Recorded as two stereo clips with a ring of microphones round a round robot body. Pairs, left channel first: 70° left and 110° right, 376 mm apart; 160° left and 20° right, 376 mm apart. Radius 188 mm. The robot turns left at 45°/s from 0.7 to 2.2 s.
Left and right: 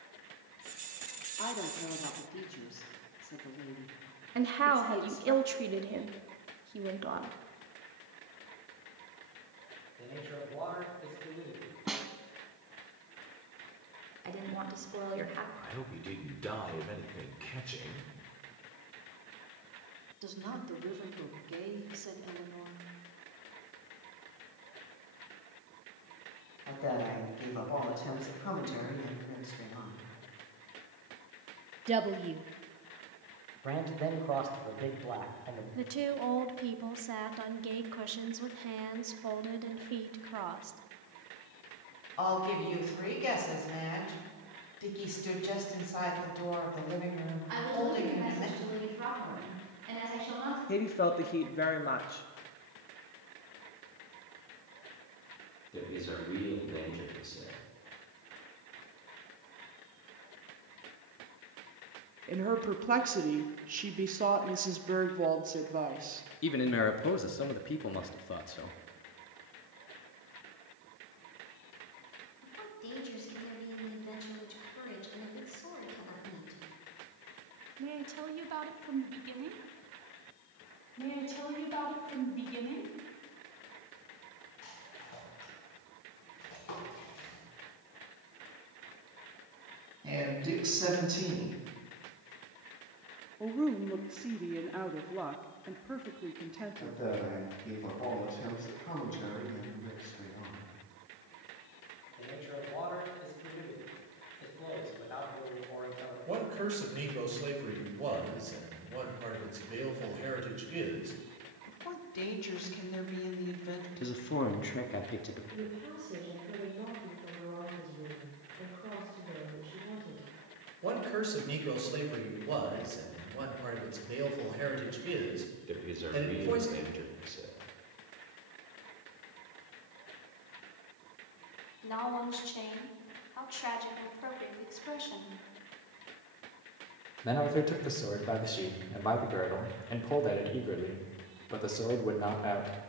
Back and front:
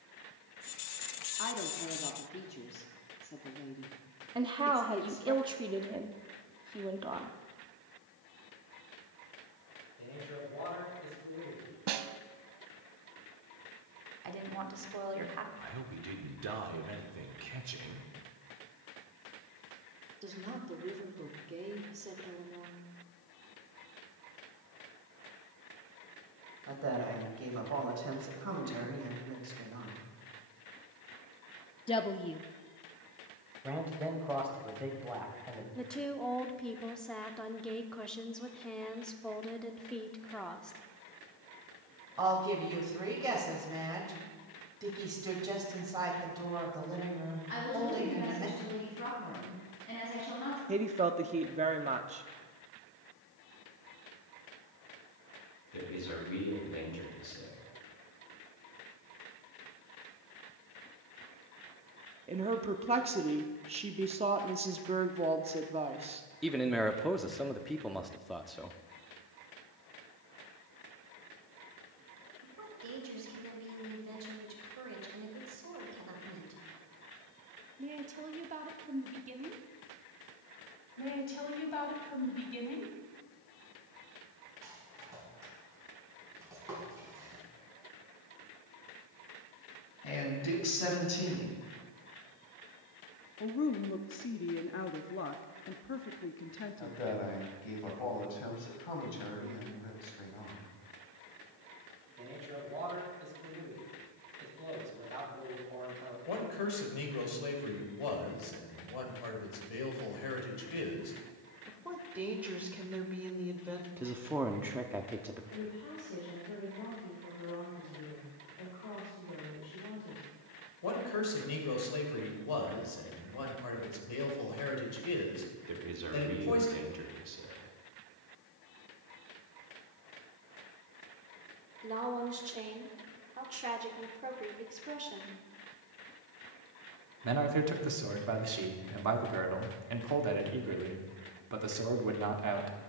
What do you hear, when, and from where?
1.4 s a woman speaking: 130° left, 1.0 m; by 5.3 s 95° left, 1.0 m
4.3 s a woman speaking: 85° right, 0.8 m
10.0 s a man speaking: 155° left, 6.5 m
11.9 s a snare drum: 25° right, 0.7 m
14.2 s a woman speaking: 55° right, 1.4 m
15.6 s a man speaking: 20° right, 1.2 m
20.2 s a woman speaking: 90° right, 1.4 m
26.7 s a man speaking: 30° left, 2.5 m
31.9 s a woman speaking: 150° right, 0.6 m
33.6 s a man speaking: 110° right, 2.5 m
35.8 s a woman speaking: 115° right, 0.8 m
42.2 s a woman speaking: 55° left, 3.5 m
47.5 s a woman speaking: 145° right, 5 m
50.7 s a woman speaking: 30° left, 0.6 m
55.7 s a man speaking: 145° left, 5.5 m
62.3 s a woman speaking: 75° right, 0.8 m
66.4 s a man speaking: 65° left, 0.7 m
72.4 s a woman speaking: 25° left, 2.5 m
77.8 s a woman speaking: 85° right, 1.1 m
81.0 s a woman speaking: 140° left, 3.5 m
84.6 s a rattle: 60° left, 5 m
90.0 s a man speaking: 170° left, 4 m
93.4 s a woman speaking: 160° left, 0.7 m
96.8 s a man speaking: 135° left, 3 m
102.2 s a man speaking: 50° left, 4 m
106.3 s a man speaking: 175° left, 2.5 m
111.7 s a woman speaking: 65° left, 1.7 m
114.0 s a woman speaking: 55° left, 0.9 m
115.5 s a woman speaking: 175° right, 2.5 m
120.8 s a man speaking: 165° right, 2.5 m
125.7 s a man speaking: 45° right, 1.9 m
131.8 s a woman speaking: 45° left, 1.6 m
137.2 s a man speaking: 10° right, 1.5 m